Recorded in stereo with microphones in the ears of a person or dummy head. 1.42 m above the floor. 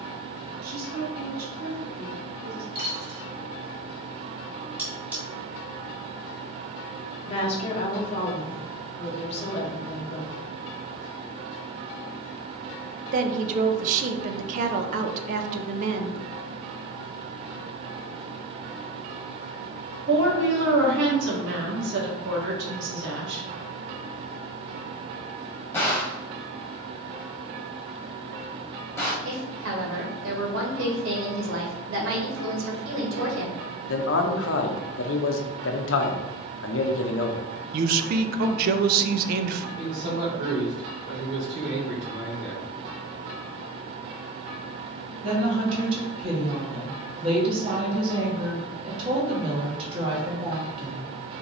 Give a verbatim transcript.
She spoke English perfectly, with... Master, I will follow you, whithersoever you go. Then he drove the sheep and the cattle out after the men. "Four-wheeler or hansom, ma'am?" said a porter to Missus Ashe. If, however, there were one big thing in his life that might influence her feeling toward him. Then Armin cried that he was getting tired and nearly giving over. "You speak of jealousies and f-" He was somewhat bruised, but he was too angry to mind them. Then the hunter took pity on them, laid aside his anger, and told the miller to drive them back again.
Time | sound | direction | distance
0.6 | a woman speaking | 55° right (ahead or behind) | 1.9 m
2.8 | a dropped coin | 60° right (ahead or behind) | 2.0 m
4.8 | cutlery clinking | 10° right (ahead or behind) | 0.8 m
7.3 | a woman speaking | 40° left (ahead or behind) | 1.1 m
13.1 | a woman speaking | 50° right (ahead or behind) | 0.6 m
20.1 | a woman speaking | 75° right (ahead or behind) | 1.5 m
25.7 | a gunshot | 15° left (ahead or behind) | 1.0 m
29.2 | a woman speaking | 80° right | 1.5 m
33.9 | a man speaking | 75° left (ahead or behind) | 0.7 m
37.7 | a man speaking | 60° right (ahead or behind) | 0.5 m
39.8 | a man speaking | 45° right (ahead or behind) | 1.3 m
45.2 | a woman speaking | 35° right (ahead or behind) | 1.7 m